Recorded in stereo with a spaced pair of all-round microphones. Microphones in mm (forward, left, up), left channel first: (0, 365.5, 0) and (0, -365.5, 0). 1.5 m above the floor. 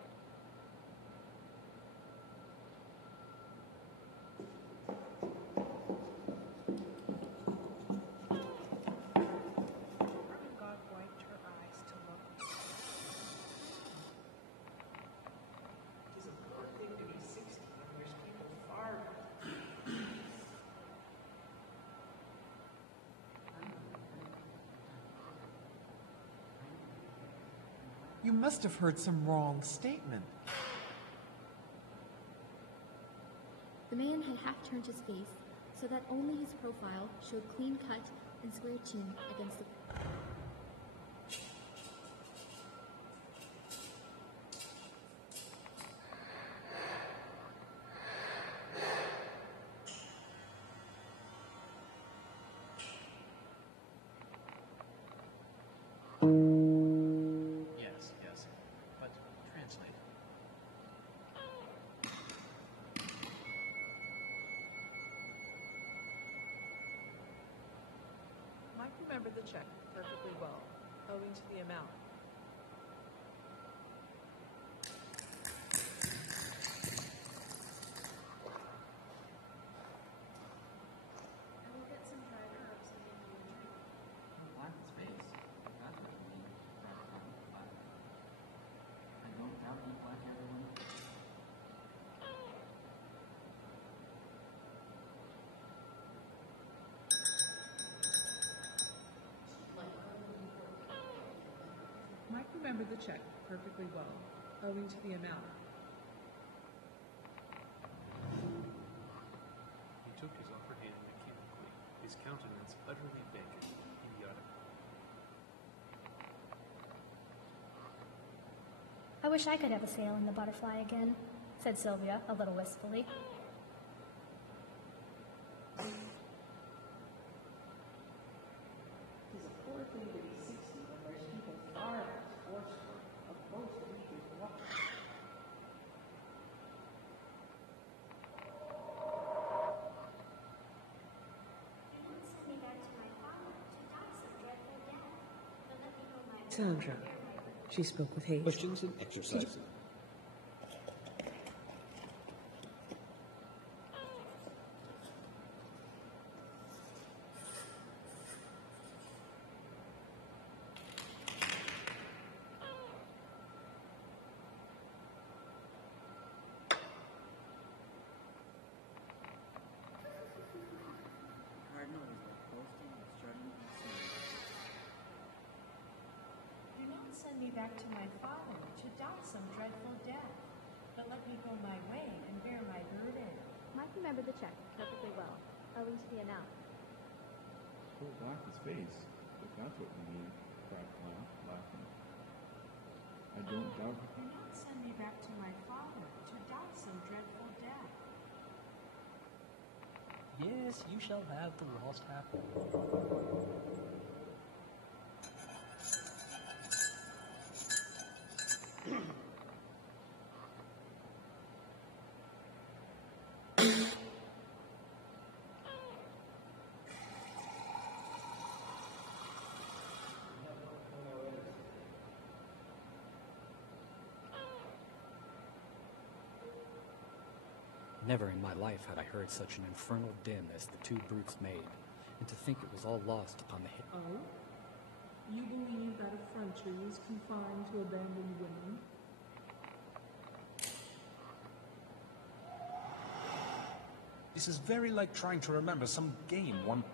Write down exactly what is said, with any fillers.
You must have heard some wrong statement. The man had half turned his face so that only his profile showed clean cut and square chin against the... Remember the check perfectly well, owing to the amount. I will get some dried herbs and make you a drink. Black space. That's what you mean. Black. I don't doubt you black everyone. Mike remembered the check perfectly well, owing to the amount. He took his offered hand mechanically, his countenance utterly vacant, idiotic. I wish I could have a sail in the Butterfly again, said Sylvia, a little wistfully. Sandra. She spoke with haste. Questions and exercises. Send me back to my father to die some dreadful death, but let me go my way and bear my burden. Mike remembered the check perfectly well, owing to the amount. Pull back his face, if that's what you mean, cried Clown, laughing. I don't doubt it. Do not send me back to my father to die some dreadful death. Yes, you shall have the lost apple. Never in my life had I heard such an infernal din as the two brutes made, and to think it was all lost upon the hit. Oh? You believe that effrontery is confined to abandoned women? This is very like trying to remember some game one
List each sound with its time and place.
4.4 s running footsteps: 5° right (ahead or behind), 4.5 m; by 10.2 s 35° right (ahead or behind), 2.0 m
10.3 s a woman speaking: 45° right (ahead or behind), 1.4 m
12.4 s a cupboard door: 50° left (ahead or behind), 1.6 m
16.1 s a woman speaking: 65° left (ahead or behind), 4 m
19.4 s throat clearing: 15° left (ahead or behind), 2.5 m
23.4 s a man speaking: centre (ahead or behind), 9 m
28.2 s a woman speaking: 45° right (ahead or behind), 0.6 m
30.5 s a clap: 5° left (ahead or behind), 6 m
33.9 s a woman speaking: 15° left (ahead or behind), 0.9 m
39.9 s a door slam: 75° right (ahead or behind), 7.5 m
41.3 s writing: 80° left, 3.5 m
46.0 s breathing: 5° right (ahead or behind), 9.5 m
49.9 s a buzzer: 45° right (ahead or behind), 9.5 m
56.2 s a guitar: 5° left (ahead or behind), 1.0 m
57.8 s a man speaking: 35° left (ahead or behind), 1.0 m
62.0 s tapping: 10° right (ahead or behind), 3.5 m
63.4 s a flute: 25° left (ahead or behind), 2 m
68.8 s a woman speaking: 65° left (ahead or behind), 0.9 m
74.8 s crushing: 5° right (ahead or behind), 3.5 m
78.4 s footsteps: 65° right (ahead or behind), 3 m; by 81.3 s 5° right (ahead or behind), 3.5 m
81.6 s a woman speaking: 15° left (ahead or behind), 3 m
84.4 s a man speaking: 30° left (ahead or behind), 2.5 m
90.8 s a dropped coin: 55° right (ahead or behind), 6.5 m
97.1 s a bell: 20° left (ahead or behind), 0.8 m
99.5 s a woman speaking: 45° right (ahead or behind), 5 m
102.3 s a woman speaking: 15° right (ahead or behind), 1.5 m
107.8 s a whoosh: 60° left (ahead or behind), 3 m
110.0 s a man speaking: 75° right (ahead or behind), 1.3 m
113.6 s a snare drum: 55° left (ahead or behind), 3.5 m
119.2 s a woman speaking: 45° left (ahead or behind), 0.8 m
125.8 s a snare drum: 5° right (ahead or behind), 0.9 m
129.3 s a woman speaking: 5° right (ahead or behind), 3 m
134.6 s a zipper: 20° right (ahead or behind), 0.7 m
138.3 s a whoosh: centre (ahead or behind), 1.0 m
141.9 s a woman speaking: 50° left (ahead or behind), 5 m
146.5 s a woman speaking: 15° right (ahead or behind), 0.8 m
148.4 s a man speaking: 10° left (ahead or behind), 0.9 m
150.6 s footsteps: 50° right (ahead or behind), 2 m; by 157.1 s 30° left (ahead or behind), 4 m
157.3 s writing: 75° left (ahead or behind), 4 m
160.8 s a crack: 90° left, 3 m
166.7 s a clap: 15° left (ahead or behind), 0.6 m
170.0 s laughter: 15° left (ahead or behind), 4 m
171.6 s a man speaking: 15° left (ahead or behind), 2 m
173.6 s a blender: 55° left (ahead or behind), 2.5 m
176.8 s a woman speaking: 40° left (ahead or behind), 2 m
183.7 s a woman speaking: 70° left (ahead or behind), 0.7 m
188.0 s a man speaking: 10° right (ahead or behind), 1.3 m
194.2 s a woman speaking: 25° right (ahead or behind), 2 m
200.3 s a man speaking: 40° right (ahead or behind), 0.8 m
202.3 s knocking: 65° left (ahead or behind), 0.8 m
205.2 s cutlery clinking: 40° left (ahead or behind), 1.1 m
208.7 s a cough: 10° right (ahead or behind), 1.5 m
213.6 s a snare drum: 15° right (ahead or behind), 0.7 m
216.9 s a running tap: 80° right, 3.5 m
220.2 s a man speaking: 10° right (ahead or behind), 6 m
226.4 s a cowbell: 5° left (ahead or behind), 5.5 m
228.0 s a man speaking: 80° left, 0.6 m
233.9 s a woman speaking: 15° right (ahead or behind), 1.3 m
240.6 s a camera shutter: 65° left (ahead or behind), 4 m
242.3 s a whoosh: 45° right (ahead or behind), 0.7 m
244.3 s a man speaking: 45° left (ahead or behind), 0.6 m